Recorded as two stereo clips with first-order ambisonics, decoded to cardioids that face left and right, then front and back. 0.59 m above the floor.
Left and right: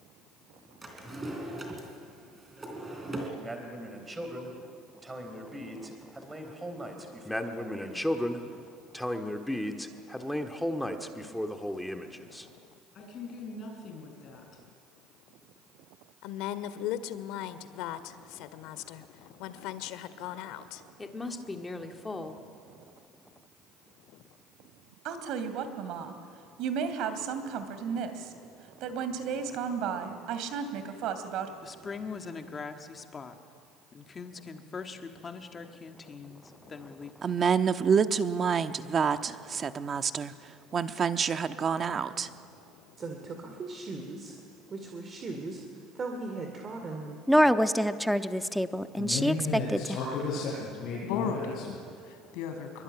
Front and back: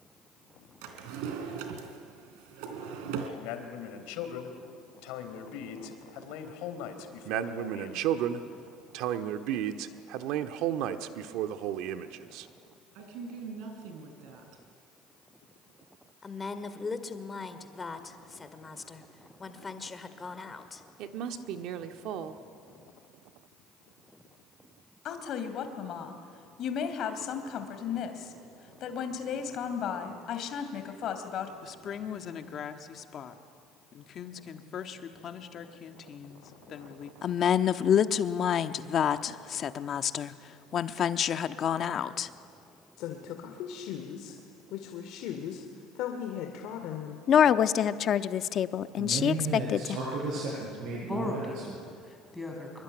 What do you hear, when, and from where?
0.8 s a drawer: 170° right, 3.5 m
3.4 s a man speaking: 10° right, 3.5 m
7.2 s a man speaking: 175° left, 1.2 m
12.9 s a woman speaking: 150° left, 6.5 m
16.2 s a woman speaking: 75° left, 1.6 m
21.0 s a woman speaking: 165° left, 1.5 m
25.1 s a woman speaking: 50° right, 3 m
31.6 s a woman speaking: 30° left, 1.4 m
37.2 s a woman speaking: 35° right, 0.8 m
43.0 s a woman speaking: 25° right, 2 m
47.3 s a woman speaking: straight ahead, 0.7 m
49.0 s a man speaking: 145° left, 9.5 m
51.0 s a woman speaking: 85° left, 4.5 m